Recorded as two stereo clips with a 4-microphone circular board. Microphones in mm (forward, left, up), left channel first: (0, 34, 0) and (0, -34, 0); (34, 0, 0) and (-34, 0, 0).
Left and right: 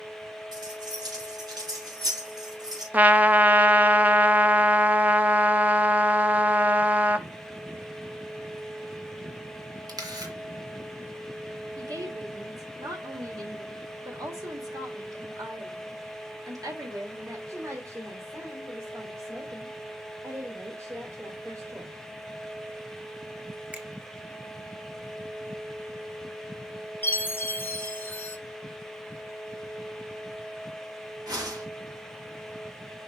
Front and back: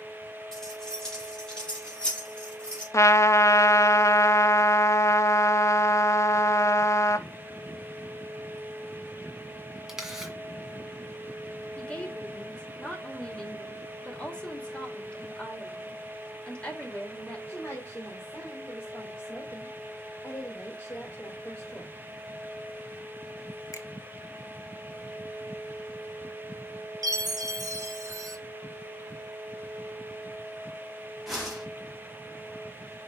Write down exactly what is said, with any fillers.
gave readings not only in England, but also in Scotland and Ireland, and everywhere he went. She might she had a son who was fond of smoking. At any rate, she ought to have first drink.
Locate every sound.
0.5 s keys jangling: 85° right, 3.5 m; by 2.8 s 70° right, 5 m
2.9 s a trumpet: 30° right, 0.5 m
9.9 s a camera shutter: 95° right, 1.9 m
11.8 s a woman speaking: 70° right, 2.5 m
17.5 s a woman speaking: 55° right, 2.5 m
23.7 s a finger snap: 25° right, 1.3 m
27.0 s a chime: 150° left, 1.0 m
31.3 s a whoosh: 90° right, 4 m